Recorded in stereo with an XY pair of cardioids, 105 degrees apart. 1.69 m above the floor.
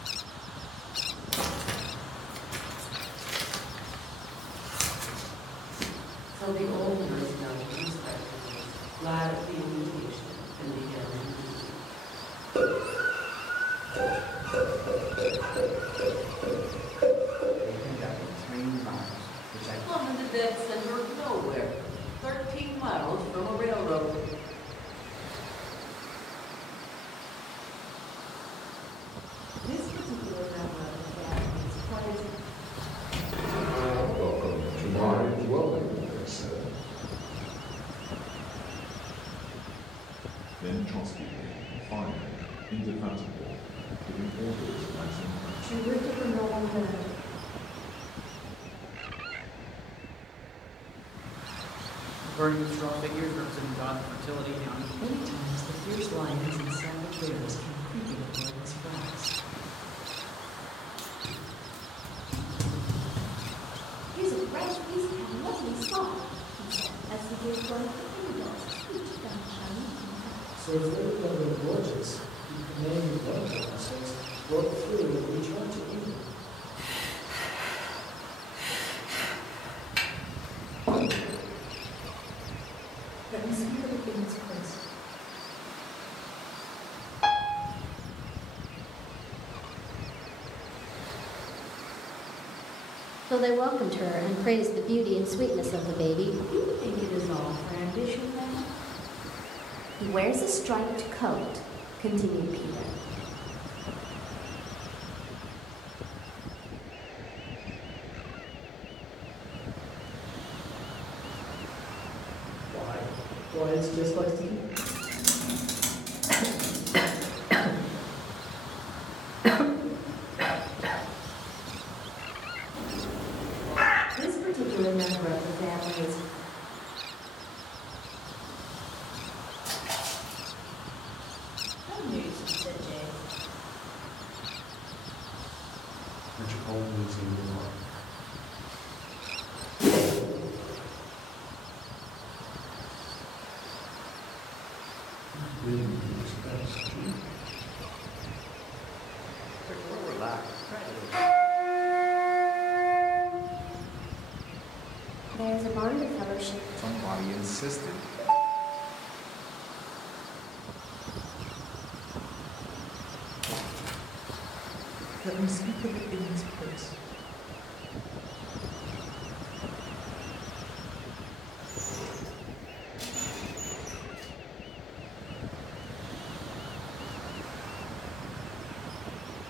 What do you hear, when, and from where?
1.3 s crumpling: 20° right, 0.6 m
6.3 s a woman speaking: 65° right, 1.6 m
12.6 s a scream: 65° right, 1.6 m
17.6 s a man speaking: 60° right, 0.8 m
19.9 s a woman speaking: 25° left, 1.2 m
29.6 s a woman speaking: 45° right, 0.7 m
31.3 s a door slam: 10° left, 1.7 m
34.2 s a man speaking: 45° right, 2.0 m
40.6 s a man speaking: 20° left, 0.6 m
45.6 s a woman speaking: 5° left, 1.4 m
52.3 s a man speaking: 40° right, 0.6 m
55.0 s a woman speaking: 40° right, 0.8 m
61.0 s tape being pulled: 40° right, 0.7 m
64.2 s a woman speaking: 60° right, 0.7 m
70.6 s a man speaking: 55° right, 1.3 m
76.8 s breathing: 10° right, 1.8 m
80.0 s tapping: 40° right, 1.6 m
83.3 s a woman speaking: straight ahead, 1.7 m
87.2 s a piano: 20° left, 0.5 m
93.3 s a woman speaking: 15° right, 0.6 m
96.5 s a woman speaking: 55° left, 0.9 m
100.0 s a woman speaking: 70° right, 0.5 m
112.7 s a man speaking: 35° right, 1.3 m
114.8 s typing on a keyboard: 60° right, 1.0 m
116.3 s a cough: 10° right, 0.6 m
122.7 s a bird: 30° left, 0.8 m
124.1 s a woman speaking: 30° left, 1.2 m
129.7 s a splash: 30° right, 2.0 m
131.9 s a woman speaking: 5° left, 1.3 m
136.4 s a man speaking: 45° left, 0.9 m
139.8 s a whoosh: 30° left, 0.6 m
145.3 s a man speaking: 60° right, 1.1 m
149.6 s a man speaking: straight ahead, 0.6 m
151.1 s a flute: 20° left, 0.9 m
155.3 s a woman speaking: 30° left, 0.7 m
156.8 s a man speaking: 15° right, 0.5 m
158.2 s a ringtone: 40° right, 1.8 m
163.4 s crumpling: 20° right, 0.6 m
165.2 s a woman speaking: 20° right, 0.6 m
171.6 s dishes clattering: 10° right, 2.0 m